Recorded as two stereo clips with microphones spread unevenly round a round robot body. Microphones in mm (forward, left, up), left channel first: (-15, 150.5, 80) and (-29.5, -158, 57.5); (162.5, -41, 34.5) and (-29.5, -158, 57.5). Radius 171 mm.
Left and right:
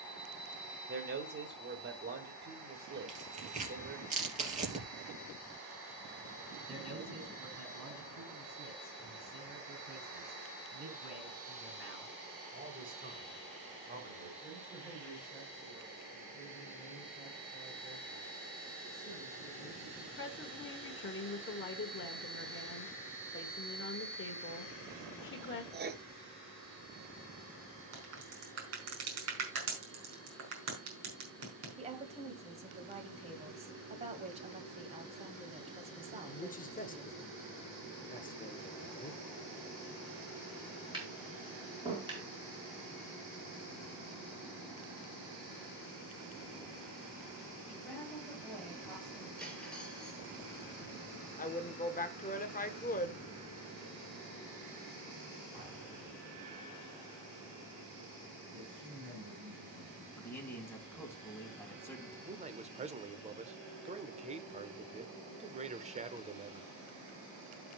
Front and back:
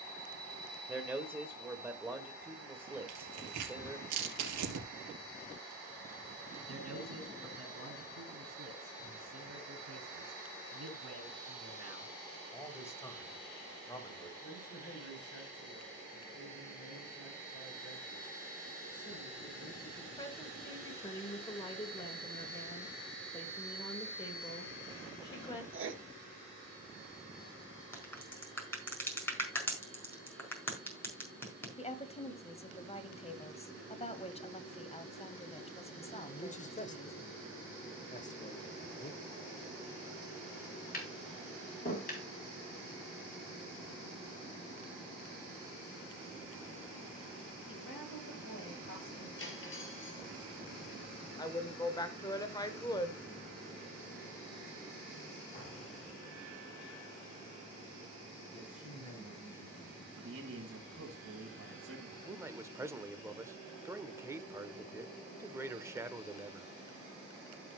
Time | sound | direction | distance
0.9 | a man speaking | 65° right | 1.5 m
3.1 | tearing paper | 160° right | 3.5 m
6.7 | a man speaking | 130° right | 5 m
12.5 | a man speaking | 40° right | 2.5 m
14.4 | a man speaking | 5° right | 6.5 m
20.2 | a woman speaking | 80° left | 1.4 m
25.7 | writing | 140° right | 1.3 m
27.9 | a crack | 50° right | 4.5 m
31.8 | a woman speaking | 25° right | 1.7 m
36.2 | a man speaking | 35° left | 1.0 m
40.9 | tapping | 20° right | 5.5 m
47.7 | a woman speaking | straight ahead | 6.5 m
49.4 | cutlery clinking | straight ahead | 4.5 m
51.4 | a woman speaking | 55° left | 1.0 m
55.5 | an explosion | 15° right | 8.5 m
58.5 | a man speaking | 40° right | 6 m
60.2 | a man speaking | 170° left | 3.5 m
62.2 | a man speaking | 70° right | 0.9 m